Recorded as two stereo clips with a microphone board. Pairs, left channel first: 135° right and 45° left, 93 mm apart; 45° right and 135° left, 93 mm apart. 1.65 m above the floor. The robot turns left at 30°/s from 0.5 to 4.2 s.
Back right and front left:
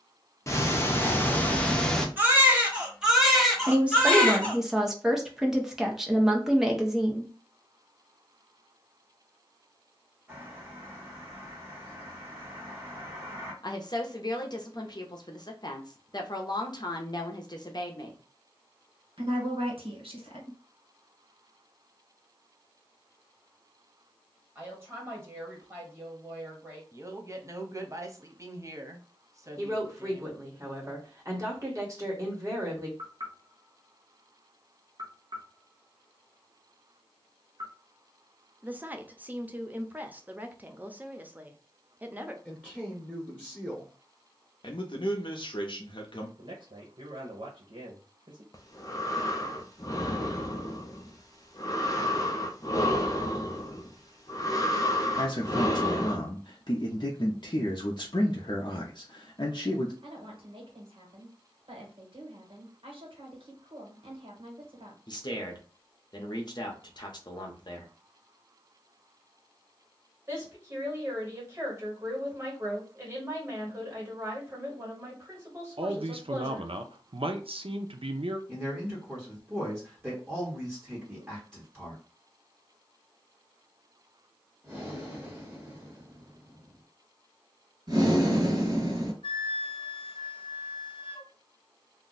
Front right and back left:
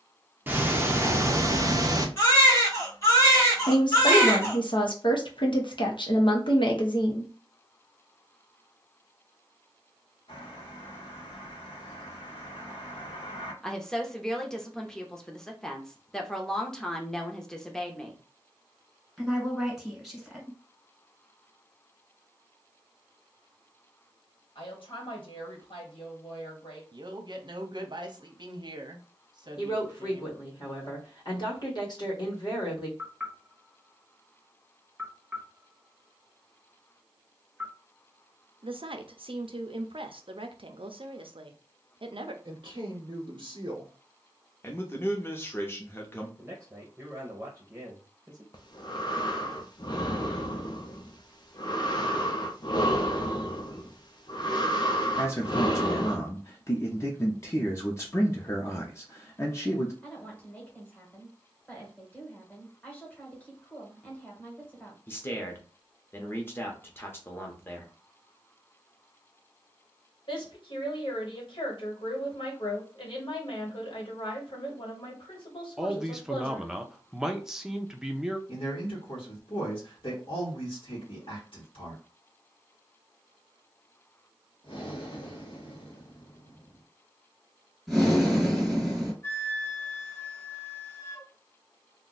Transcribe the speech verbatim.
When he was twenty-one, he saw his first printed sketch in a monthly magazine. I have so severely disciplined pupils for this offense that for a long time no one has disobeyed me. And I will write to you, she said. "I'll try, my dear," replied the old lawyer, great. "You'll get no good by sleeping here." So he wrote frequently, however, and Doctor Dexter invariably... The sight seemed to impress the rectangle seriously. It never... And Kane knew Lucille. And with the new administration had come... The next night, we were on the watch again. As her thoughts ran on, the indignant tears would spring to her eyes, and she would... I don't want to make things happen, but if they do happen, I shall try to keep cool and have my wits about me. He stared, then reached out to touch the lump there. This peculiarity of character grew with my growth, and in my manhood I derived from it one of my principal sources of pleasure. All these phenomena might seem to be mere... In their intercourse with boys, they always take the active part.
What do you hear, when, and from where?
0.5 s ticking: 170° right, 0.6 m; by 2.1 s 145° left, 0.6 m
2.2 s a baby crying: 5° right, 1.3 m; by 4.6 s 65° right, 1.3 m
3.7 s a woman speaking: 25° right, 0.7 m; by 7.3 s 40° right, 0.7 m
10.3 s a bird: 20° right, 1.1 m
13.6 s a woman speaking: 125° right, 0.7 m
19.2 s a woman speaking: 45° left, 1.5 m
24.6 s a woman speaking: 20° right, 1.5 m
26.9 s a man speaking: 100° left, 0.7 m
29.6 s a woman speaking: 10° right, 1.4 m
33.0 s knocking: 50° left, 1.4 m
38.6 s a woman speaking: 115° left, 0.5 m
42.5 s a woman speaking: 150° left, 0.7 m
44.6 s a man speaking: 110° right, 0.6 m
46.4 s a man speaking: 65° left, 0.8 m
48.5 s breathing: 85° right, 0.5 m
55.2 s a man speaking: 100° right, 0.6 m
60.0 s a woman speaking: 30° left, 1.3 m
65.1 s a man speaking: 105° right, 0.8 m
70.3 s a woman speaking: 20° right, 1.5 m
75.8 s a man speaking: 50° left, 0.5 m
78.5 s a man speaking: 20° right, 1.2 m
84.6 s breathing: 25° right, 1.3 m
87.9 s breathing: 45° left, 2 m
89.2 s a flute: 110° right, 0.6 m